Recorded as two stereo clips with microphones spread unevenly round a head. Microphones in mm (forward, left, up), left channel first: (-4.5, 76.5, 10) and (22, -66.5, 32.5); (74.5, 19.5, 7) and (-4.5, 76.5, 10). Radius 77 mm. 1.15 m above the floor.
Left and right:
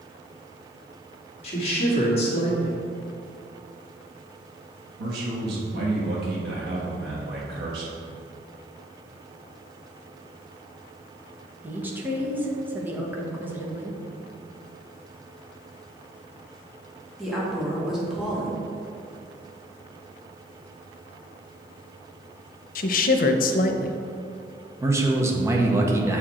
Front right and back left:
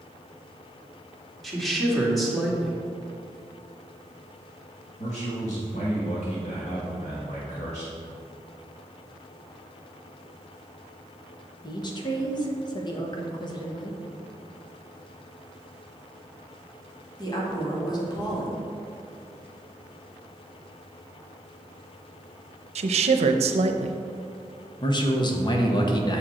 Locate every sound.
1.4 s a woman speaking: 50° left, 2 m
5.0 s a man speaking: 60° right, 1.5 m
11.6 s a woman speaking: straight ahead, 1.3 m
17.2 s a woman speaking: 10° left, 1.9 m
22.8 s a woman speaking: 135° left, 0.6 m
24.8 s a man speaking: 5° right, 1.1 m